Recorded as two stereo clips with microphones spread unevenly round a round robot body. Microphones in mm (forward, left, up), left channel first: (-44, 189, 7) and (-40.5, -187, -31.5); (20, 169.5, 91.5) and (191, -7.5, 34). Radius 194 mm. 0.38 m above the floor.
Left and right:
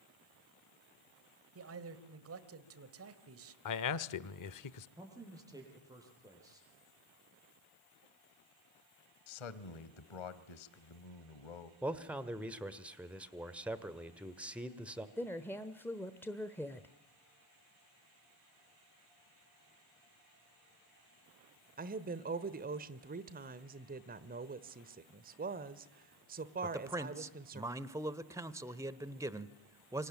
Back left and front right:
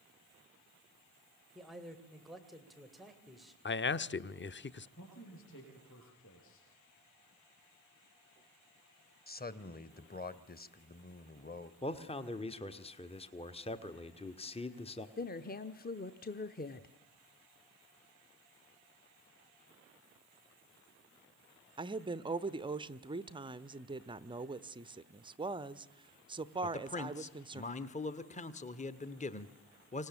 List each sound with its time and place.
1.6 s a man speaking: 125° right, 2 m
3.6 s a man speaking: 95° left, 1.0 m
5.0 s a man speaking: 170° right, 8.5 m
9.3 s a man speaking: 75° left, 1.8 m
11.8 s a man speaking: 160° right, 1.5 m
15.2 s a woman speaking: straight behind, 1.0 m
21.8 s a woman speaking: 60° right, 1.0 m
26.6 s a man speaking: 160° right, 1.1 m